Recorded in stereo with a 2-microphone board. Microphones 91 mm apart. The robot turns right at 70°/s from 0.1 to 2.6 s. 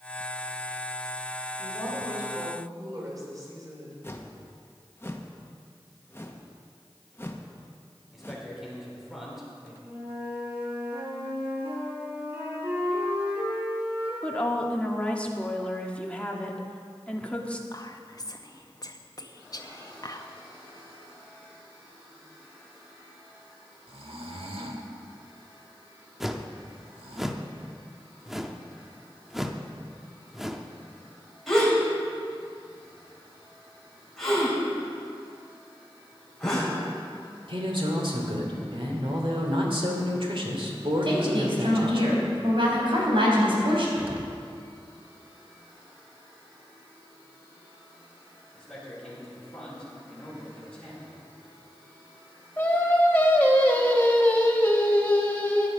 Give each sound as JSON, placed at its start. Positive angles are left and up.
{"t": 1.6, "sound": "a woman speaking", "azimuth_deg": 150, "distance_m": 4.0}
{"t": 4.0, "sound": "a whoosh", "side_deg": 25, "distance_m": 1.0}
{"t": 8.1, "sound": "a man speaking", "side_deg": -5, "distance_m": 3.5}
{"t": 9.8, "sound": "a flute", "side_deg": -20, "distance_m": 5.0}
{"t": 14.2, "sound": "a woman speaking", "side_deg": 10, "distance_m": 1.5}
{"t": 17.7, "sound": "whispering", "side_deg": 40, "distance_m": 0.6}
{"t": 23.9, "sound": "snoring", "side_deg": -75, "distance_m": 1.3}
{"t": 26.2, "sound": "a whoosh", "side_deg": -5, "distance_m": 0.7}
{"t": 31.5, "sound": "a gasp", "side_deg": 0, "distance_m": 5.0}
{"t": 37.5, "sound": "a man speaking", "side_deg": -65, "distance_m": 2.5}
{"t": 41.0, "sound": "a woman speaking", "side_deg": -65, "distance_m": 4.0}
{"t": 44.0, "sound": "an explosion", "side_deg": -15, "distance_m": 0.9}
{"t": 48.5, "sound": "a man speaking", "side_deg": 5, "distance_m": 5.5}
{"t": 52.6, "sound": "singing", "side_deg": 20, "distance_m": 1.4}